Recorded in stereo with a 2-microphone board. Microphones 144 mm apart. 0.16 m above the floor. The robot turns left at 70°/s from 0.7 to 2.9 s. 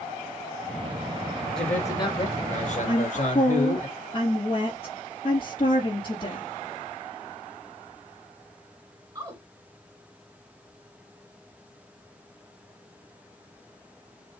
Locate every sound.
1.6 s a man speaking: 175° left, 2 m; by 3.9 s 85° left, 2 m
2.9 s a woman speaking: 40° left (ahead or behind), 4 m
9.2 s a woman speaking: 20° right (ahead or behind), 1.6 m